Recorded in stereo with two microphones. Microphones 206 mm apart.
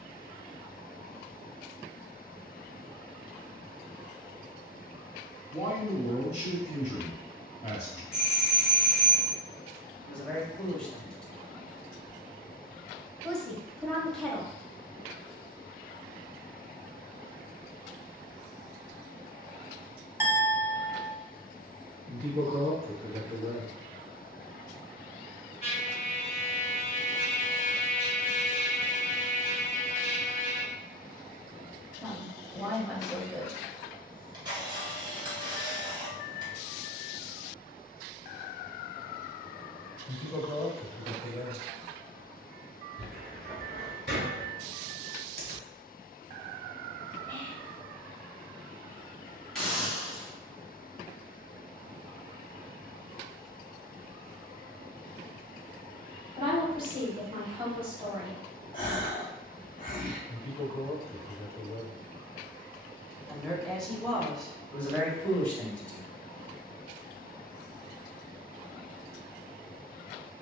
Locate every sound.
5.5 s a man speaking: 35° left (ahead or behind), 1.3 m
8.1 s a doorbell: 5° right (ahead or behind), 1.4 m
10.1 s a man speaking: 5° left (ahead or behind), 1.1 m
13.2 s a woman speaking: 5° left (ahead or behind), 1.1 m
20.2 s a clink: 15° right (ahead or behind), 1.3 m
22.1 s a man speaking: 35° right (ahead or behind), 1.7 m
25.6 s a trumpet: 35° left (ahead or behind), 2.0 m
32.0 s a woman speaking: centre (ahead or behind), 0.9 m
34.1 s a camera shutter: 20° right (ahead or behind), 1.5 m
40.1 s a man speaking: 15° left (ahead or behind), 1.1 m
43.0 s a cupboard door: 55° right (ahead or behind), 1.8 m
45.4 s a finger snap: 50° right (ahead or behind), 1.6 m
47.3 s whispering: 10° left (ahead or behind), 1.0 m
49.5 s a hiss: 5° left (ahead or behind), 1.6 m
56.4 s a woman speaking: 25° right (ahead or behind), 1.9 m
58.7 s a gasp: 40° left (ahead or behind), 0.8 m
60.3 s a man speaking: 30° left (ahead or behind), 1.1 m
63.3 s a woman speaking: centre (ahead or behind), 0.9 m
64.7 s a man speaking: 5° left (ahead or behind), 1.3 m